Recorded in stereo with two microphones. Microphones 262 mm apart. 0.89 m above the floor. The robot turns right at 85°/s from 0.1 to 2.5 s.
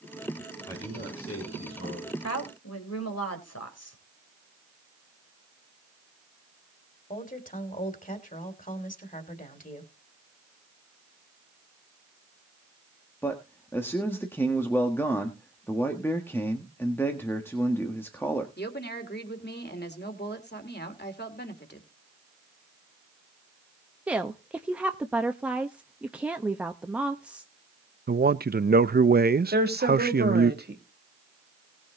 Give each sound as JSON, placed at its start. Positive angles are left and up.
{"t": 0.7, "sound": "a man speaking", "azimuth_deg": 10, "distance_m": 8.0}
{"t": 2.2, "sound": "a woman speaking", "side_deg": 85, "distance_m": 3.5}
{"t": 7.1, "sound": "a woman speaking", "side_deg": 30, "distance_m": 2.5}
{"t": 13.2, "sound": "a man speaking", "side_deg": 10, "distance_m": 1.5}
{"t": 18.6, "sound": "a woman speaking", "side_deg": 40, "distance_m": 2.5}
{"t": 24.1, "sound": "a woman speaking", "side_deg": -5, "distance_m": 0.8}
{"t": 28.1, "sound": "a man speaking", "side_deg": -35, "distance_m": 0.5}
{"t": 29.5, "sound": "a woman speaking", "side_deg": -40, "distance_m": 2.0}